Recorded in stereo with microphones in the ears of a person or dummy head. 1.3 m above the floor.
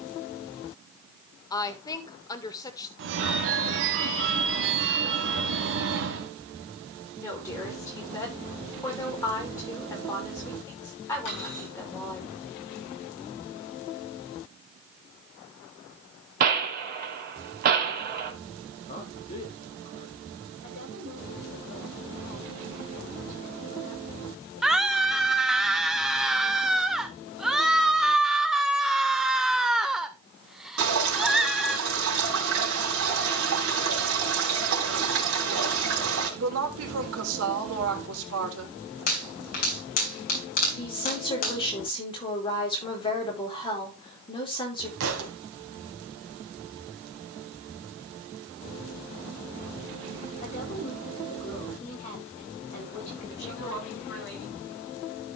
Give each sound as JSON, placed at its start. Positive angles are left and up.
{"t": 1.5, "sound": "a woman speaking", "side_deg": 20, "distance_m": 1.6}
{"t": 3.0, "sound": "a phone ringing", "side_deg": -60, "distance_m": 1.1}
{"t": 7.2, "sound": "a woman speaking", "side_deg": 15, "distance_m": 4.5}
{"t": 11.2, "sound": "cutlery clinking", "side_deg": 55, "distance_m": 8.0}
{"t": 16.4, "sound": "a gunshot", "side_deg": -50, "distance_m": 2.5}
{"t": 18.9, "sound": "a man speaking", "side_deg": 35, "distance_m": 2.5}
{"t": 20.6, "sound": "a woman speaking", "side_deg": 50, "distance_m": 8.0}
{"t": 24.6, "sound": "a scream", "side_deg": -5, "distance_m": 0.8}
{"t": 30.8, "sound": "dripping", "side_deg": -75, "distance_m": 4.0}
{"t": 36.4, "sound": "a woman speaking", "side_deg": -80, "distance_m": 3.5}
{"t": 39.1, "sound": "a pop", "side_deg": 45, "distance_m": 3.5}
{"t": 40.7, "sound": "a woman speaking", "side_deg": 25, "distance_m": 4.0}
{"t": 45.0, "sound": "a thud", "side_deg": -70, "distance_m": 2.5}
{"t": 50.4, "sound": "a woman speaking", "side_deg": 35, "distance_m": 6.5}
{"t": 53.3, "sound": "a woman speaking", "side_deg": 60, "distance_m": 7.0}